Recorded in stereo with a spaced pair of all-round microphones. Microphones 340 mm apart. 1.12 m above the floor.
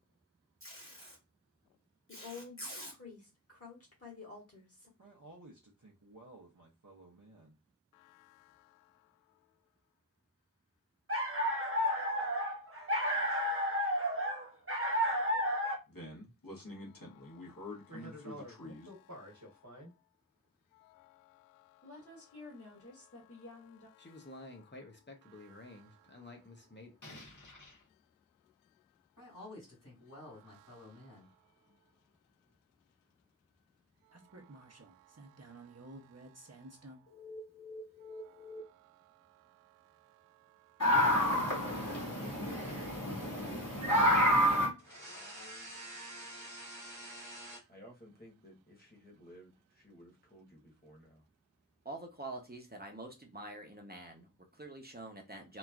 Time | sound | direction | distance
0.6 | tape being pulled | 40° left (ahead or behind) | 1.3 m
2.1 | a woman speaking | 45° left (ahead or behind) | 1.4 m
5.0 | a man speaking | 60° right (ahead or behind) | 0.6 m
11.1 | a dog barking | 40° right (ahead or behind) | 0.6 m
15.9 | a man speaking | 75° left (ahead or behind) | 1.1 m
17.9 | a man speaking | 55° right (ahead or behind) | 1.0 m
21.8 | a woman speaking | 40° left (ahead or behind) | 1.1 m
24.0 | a man speaking | 30° left (ahead or behind) | 0.5 m
27.0 | an explosion | 60° left (ahead or behind) | 1.0 m
29.2 | a man speaking | 70° left (ahead or behind) | 1.7 m
34.1 | a man speaking | 45° right (ahead or behind) | 0.6 m
37.1 | an alarm | 50° left (ahead or behind) | 1.9 m
40.8 | a scream | 65° left (ahead or behind) | 1.6 m
44.8 | a blender | 60° left (ahead or behind) | 2.0 m
47.7 | a man speaking | 25° left (ahead or behind) | 1.0 m
51.9 | a man speaking | 30° right (ahead or behind) | 0.6 m